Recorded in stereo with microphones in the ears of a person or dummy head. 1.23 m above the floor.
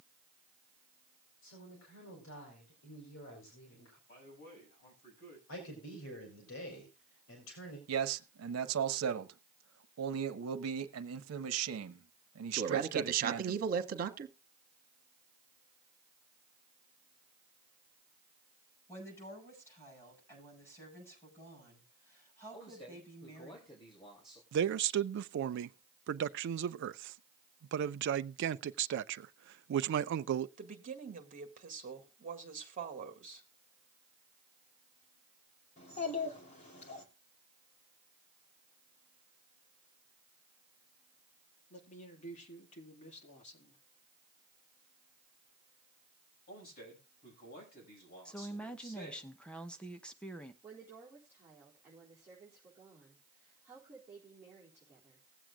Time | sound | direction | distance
1.4 | a woman speaking | 70° left (ahead or behind) | 5 m
4.1 | a man speaking | 45° left (ahead or behind) | 6.5 m
5.5 | a man speaking | 75° left (ahead or behind) | 4 m
7.9 | a man speaking | 85° right | 1.1 m
12.5 | a man speaking | 50° right (ahead or behind) | 1.2 m
18.9 | a woman speaking | 15° left (ahead or behind) | 7.5 m
22.5 | a man speaking | 30° left (ahead or behind) | 3 m
24.5 | a man speaking | 60° right (ahead or behind) | 0.5 m
30.6 | a woman speaking | 40° right (ahead or behind) | 1.8 m
35.8 | a child speaking | 40° left (ahead or behind) | 2.5 m
41.7 | a man speaking | 40° left (ahead or behind) | 2 m
46.5 | a man speaking | 55° left (ahead or behind) | 6.5 m
48.2 | a woman speaking | 10° left (ahead or behind) | 0.8 m
50.6 | a woman speaking | 10° right (ahead or behind) | 4 m